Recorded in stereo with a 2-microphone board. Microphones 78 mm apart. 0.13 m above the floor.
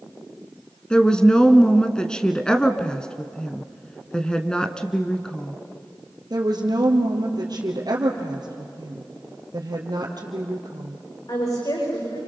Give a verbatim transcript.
There was no moment that she had ever passed with him that had not to be recalled. There was no moment that she had ever passed with him that had not to be recalled. I was scared.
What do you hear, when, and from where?
0.9 s a woman speaking: 10° left (ahead or behind), 1.1 m
6.3 s a woman speaking: 60° right (ahead or behind), 2.5 m
11.3 s a woman speaking: 60° left (ahead or behind), 8.5 m